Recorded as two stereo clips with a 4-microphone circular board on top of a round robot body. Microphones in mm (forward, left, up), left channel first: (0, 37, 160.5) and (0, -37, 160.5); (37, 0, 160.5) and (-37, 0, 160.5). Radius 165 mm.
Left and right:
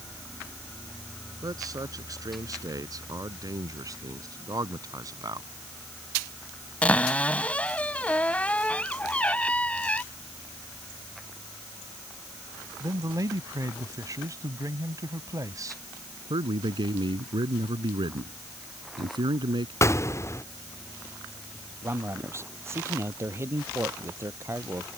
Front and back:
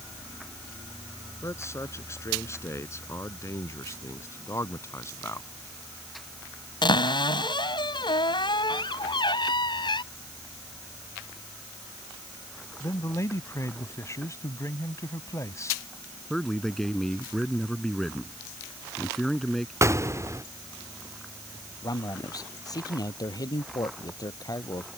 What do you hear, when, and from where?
1.4 s a man speaking: 50° right
6.8 s a cupboard door: 15° left
12.8 s a man speaking: 45° right
16.3 s a man speaking: 85° right
19.8 s an explosion: 135° left
21.8 s a man speaking: 35° right